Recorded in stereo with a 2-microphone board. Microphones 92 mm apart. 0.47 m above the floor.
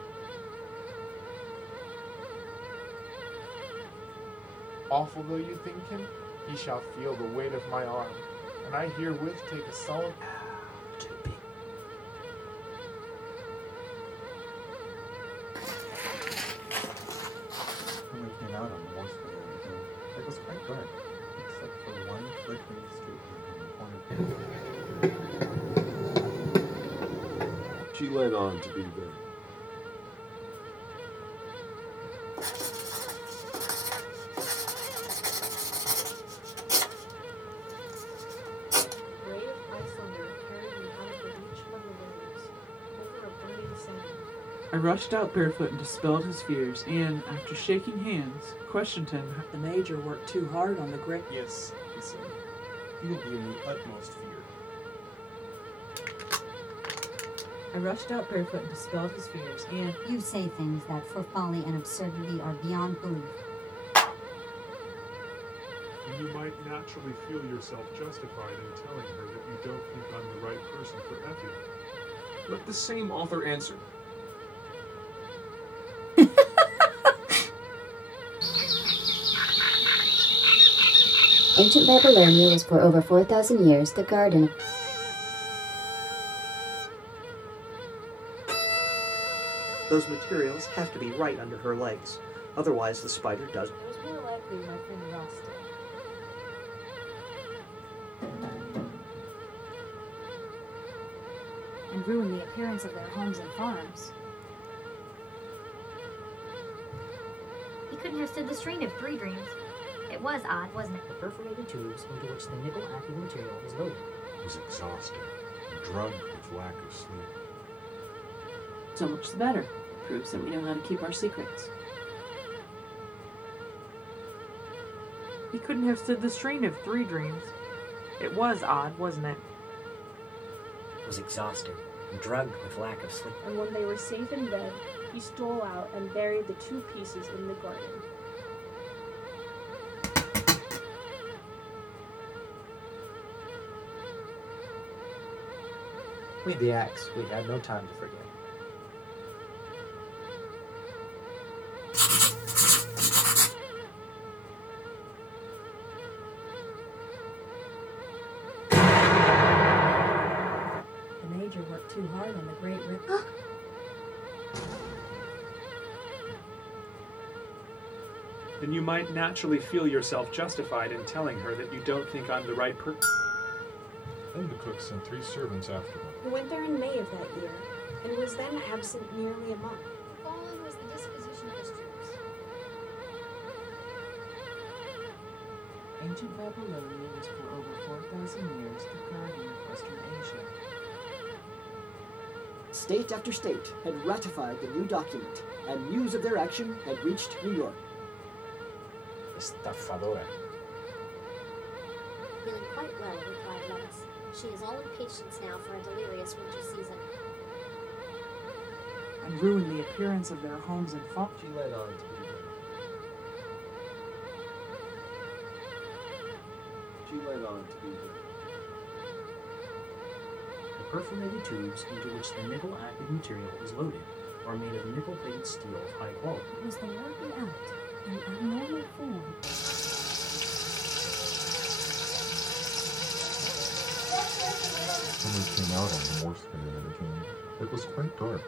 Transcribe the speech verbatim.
Awful though you think him, he shall feel the weight of my arm, and I herewith take a solemn to be. When we came out on the horse there, it was quite dark, except for one flickering street on the corner. She led on to be there. I rushed out barefoot and dispelled his fears, and, after shaking hands, questioned him. The Major worked too hard on the great. Yes, he said. He will be in the utmost fear. I rushed out barefoot and dispelled his fears, and... You say things that, for folly and absurdity, are beyond belief. And you might naturally feel yourself justified in telling her that you don't think I'm the right person for Effie. But the same author answered. Ancient Babylonia was for over four thousand years the garden of... Those materials have to be right under her legs. Otherwise, the spider doesn't. It was more likely my friend Ross did. And ruin the appearance of their homes and farms. He couldn't have stood the strain of three dreams. It was odd, wasn't it? The perforated tubes into which the nickel active material was loaded. It was exhausted, drugged with lack of sleep. So much the better. Proves that we know how to keep our secrets. He couldn't have stood the strain of three dreams. It was odd, wasn't it? It was exhausted, and drugged with lack of sleep. And when they were safe in bed, he stole out and buried the two pieces in the garden. With the axe, we had no time to forget. The Major worked too hard on the Great River. Then you might naturally feel yourself justified in telling her that you don't think I'm the right person. Then the cook sent three servants after them. He went there in May of that year, and was then absent nearly a month. The following was the disposition of his troops. Ancient Babylonia was for over four thousand years the guardian of Western Asia. State after state had ratified the new document, and news of their action had reached New York. Estafadora. Feeling quite well, replied Lennox. She is all impatience now for a delirious winter season. And ruin the appearance of their homes and farms. She led on to be there. She led on to be there. The perforated tubes into which the nickel active material is loaded are made of nickel-plated steel of high quality. It was the working out in abnormal form. When we came out on the Morse Fair again, it was quite dark,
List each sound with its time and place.
4.9 s a man speaking: 10° left (ahead or behind), 1.6 m
10.2 s whispering: 25° left (ahead or behind), 1.6 m
15.6 s footsteps: 45° right (ahead or behind), 0.6 m; by 18.0 s 50° left (ahead or behind), 1.3 m
18.1 s a man speaking: 40° left (ahead or behind), 1.9 m
24.1 s running footsteps: 10° left (ahead or behind), 1.8 m; by 27.8 s 25° left (ahead or behind), 1.3 m
27.9 s a man speaking: 20° right (ahead or behind), 0.8 m
32.4 s writing: 35° right (ahead or behind), 1.2 m
39.1 s a woman speaking: 50° left (ahead or behind), 1.3 m
44.7 s a woman speaking: 20° right (ahead or behind), 0.8 m
49.5 s a woman speaking: centre (ahead or behind), 1.2 m
51.3 s a man speaking: 30° right (ahead or behind), 1.2 m
56.0 s crushing: 20° right (ahead or behind), 0.9 m
57.7 s a woman speaking: 35° left (ahead or behind), 1.2 m
60.0 s a woman speaking: 40° left (ahead or behind), 1.6 m
64.0 s a clap: 15° left (ahead or behind), 0.9 m
66.0 s a man speaking: 20° right (ahead or behind), 1.2 m
72.5 s a man speaking: 20° right (ahead or behind), 1.4 m
76.2 s a giggle: 30° right (ahead or behind), 0.6 m
78.4 s a bird: 50° left (ahead or behind), 2.5 m
81.6 s a woman speaking: 45° right (ahead or behind), 1.0 m
84.6 s a trumpet: 30° right (ahead or behind), 1.0 m
88.5 s a violin: 30° left (ahead or behind), 1.8 m
89.9 s a man speaking: 30° right (ahead or behind), 1.0 m
93.8 s a woman speaking: 55° right (ahead or behind), 1.2 m
98.2 s tapping: 50° left (ahead or behind), 1.7 m
101.9 s a woman speaking: 40° left (ahead or behind), 1.0 m
107.9 s a woman speaking: 5° left (ahead or behind), 1.3 m
111.1 s a man speaking: 5° right (ahead or behind), 1.1 m
114.4 s a man speaking: 20° right (ahead or behind), 1.1 m
119.0 s a woman speaking: 20° right (ahead or behind), 0.9 m
125.5 s a woman speaking: 25° right (ahead or behind), 0.7 m
131.1 s a man speaking: 15° left (ahead or behind), 1.6 m
133.4 s a woman speaking: 25° right (ahead or behind), 0.9 m
140.0 s a zipper: 30° left (ahead or behind), 0.8 m
146.4 s a man speaking: 45° left (ahead or behind), 0.9 m
151.9 s writing: 25° left (ahead or behind), 1.6 m
158.7 s an explosion: 25° left (ahead or behind), 1.7 m
161.2 s a woman speaking: 25° left (ahead or behind), 1.6 m
163.1 s a gasp: 15° left (ahead or behind), 0.9 m
164.5 s an explosion: 40° left (ahead or behind), 0.7 m
168.6 s a man speaking: 20° left (ahead or behind), 0.9 m
173.0 s a bell: 50° left (ahead or behind), 0.6 m
174.3 s a man speaking: 10° left (ahead or behind), 1.7 m
176.2 s a woman speaking: 55° left (ahead or behind), 1.3 m
180.1 s a woman speaking: 30° left (ahead or behind), 2 m
186.0 s a woman speaking: 30° left (ahead or behind), 1.5 m
192.7 s a man speaking: 20° right (ahead or behind), 0.8 m
199.3 s a man speaking: 35° left (ahead or behind), 1.2 m
202.4 s a woman speaking: 45° left (ahead or behind), 1.3 m
209.2 s a woman speaking: 35° right (ahead or behind), 0.8 m
211.4 s a man speaking: 15° right (ahead or behind), 1.1 m
217.1 s a man speaking: 20° right (ahead or behind), 0.8 m
220.8 s a man speaking: 55° left (ahead or behind), 2 m
226.5 s a woman speaking: 15° left (ahead or behind), 1.8 m
229.4 s frying: 40° left (ahead or behind), 1.1 m
235.2 s a man speaking: 5° right (ahead or behind), 1.3 m